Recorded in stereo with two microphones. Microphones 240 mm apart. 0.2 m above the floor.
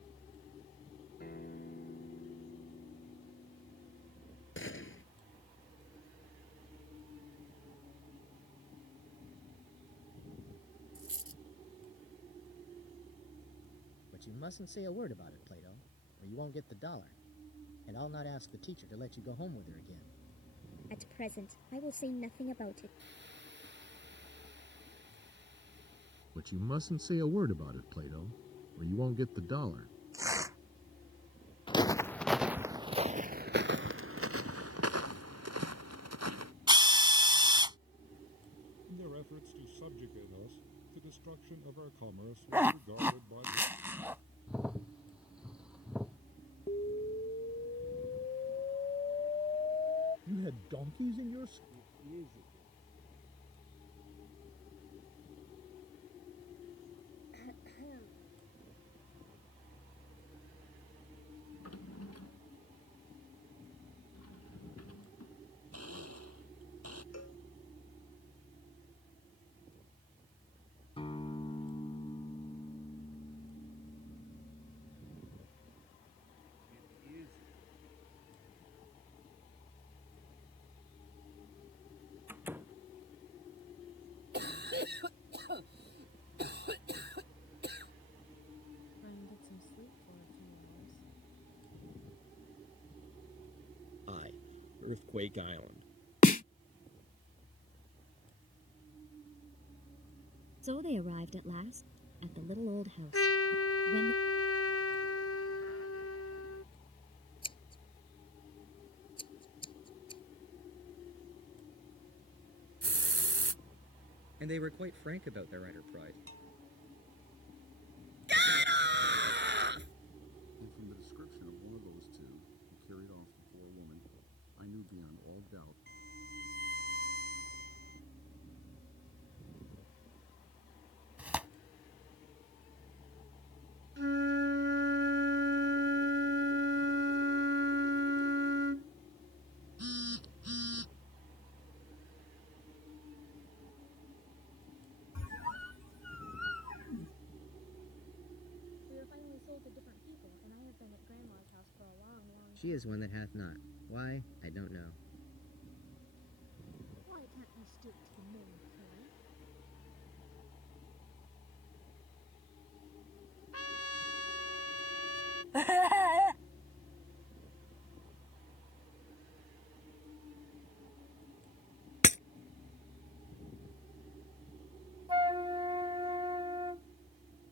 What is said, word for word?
But you mustn't say a word about it, Plato, or you won't get the dollar. And I'll not ask the teacher to let you go home with her again. At present, I will say nothing about it. But you mustn't say a word about it, Plato, or you won't get the dollar. In their efforts to subjugate us, the destruction of our commerce was regarded by the... You had donkeys in your school? Easy. Earthquake Island. So they arrived at last at the little old house. When and they were quite frank about their enterprise. Get off! And from the description of one of those two who carried off the poor woman, I knew beyond all doubt. She is one that hath not. Why? I don't know. Why can't we stick to the main point?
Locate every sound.
1.2 s a guitar: 40° left (ahead or behind)
4.6 s a gunshot: 55° left (ahead or behind)
10.9 s a dropped coin: 55° right (ahead or behind)
14.1 s a man speaking: 45° left (ahead or behind)
20.9 s a woman speaking: 30° left (ahead or behind)
23.0 s a hiss: 45° right (ahead or behind)
26.4 s a man speaking: 15° right (ahead or behind)
30.1 s tearing paper: 10° right (ahead or behind)
31.7 s footsteps: 20° left (ahead or behind); by 36.5 s 85° right
36.7 s a drill: 15° right (ahead or behind)
38.9 s a man speaking: 65° right (ahead or behind)
42.5 s a zipper: 10° right (ahead or behind)
44.5 s a crack: 5° right (ahead or behind)
46.7 s an explosion: 30° left (ahead or behind)
50.3 s a man speaking: 15° right (ahead or behind)
51.7 s a man speaking: 25° right (ahead or behind)
57.3 s throat clearing: 40° left (ahead or behind)
61.5 s a drawer: 70° left (ahead or behind)
65.7 s a blender: 70° right (ahead or behind)
67.1 s a cowbell: 80° left
71.0 s a guitar: 20° left (ahead or behind)
76.7 s a man speaking: 40° right (ahead or behind)
82.3 s a door slam: 10° right (ahead or behind)
84.3 s a cough: 40° right (ahead or behind)
89.0 s a woman speaking: 50° left (ahead or behind)
94.1 s a man speaking: 30° right (ahead or behind)
96.2 s a snare drum: 30° left (ahead or behind)
100.6 s a woman speaking: 25° right (ahead or behind)
103.1 s a trumpet: 65° left (ahead or behind)
107.4 s scissors: 20° left (ahead or behind)
112.8 s a hiss: 60° right (ahead or behind)
114.4 s a man speaking: 50° right (ahead or behind)
116.3 s a bell: 60° right (ahead or behind)
118.3 s a shout: 45° right (ahead or behind)
120.6 s a man speaking: 75° right (ahead or behind)
125.9 s a violin: 45° left (ahead or behind)
131.2 s tearing paper: 5° right (ahead or behind)
134.0 s a flute: 45° right (ahead or behind)
139.8 s a phone buzzing: 80° right
145.2 s a squeak: 85° left
148.9 s a woman speaking: 40° right (ahead or behind)
152.6 s a man speaking: 65° left (ahead or behind)
157.1 s a woman speaking: 50° right (ahead or behind)
163.5 s a trumpet: 65° left (ahead or behind)
165.5 s laughter: 10° right (ahead or behind)
172.0 s breaking glass: 30° left (ahead or behind)
175.1 s a flute: 20° right (ahead or behind)